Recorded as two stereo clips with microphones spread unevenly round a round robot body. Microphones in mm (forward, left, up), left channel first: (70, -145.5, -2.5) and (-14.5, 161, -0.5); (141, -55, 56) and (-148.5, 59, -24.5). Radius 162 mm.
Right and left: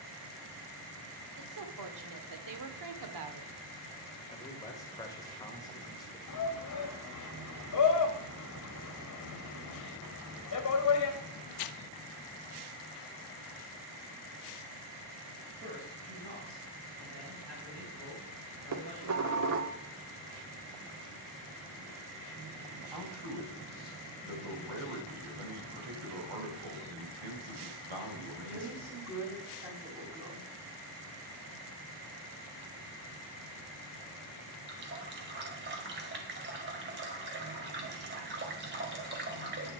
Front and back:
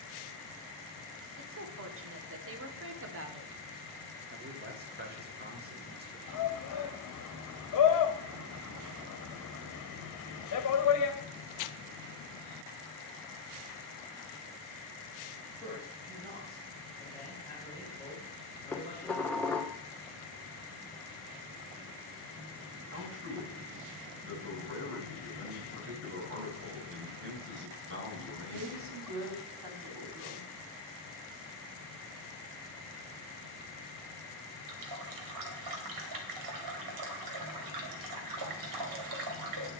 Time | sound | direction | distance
1.4 | a woman speaking | 125° left | 1.4 m
4.3 | a man speaking | 155° right | 1.9 m
6.3 | a shout | 60° right | 1.3 m
11.5 | tearing paper | 45° right | 0.5 m
15.4 | a man speaking | 65° left | 4.5 m
18.7 | dishes clattering | 70° left | 1.0 m
22.9 | a man speaking | 110° left | 3.5 m
28.5 | a woman speaking | straight behind | 3.5 m
34.7 | a running tap | 165° left | 1.7 m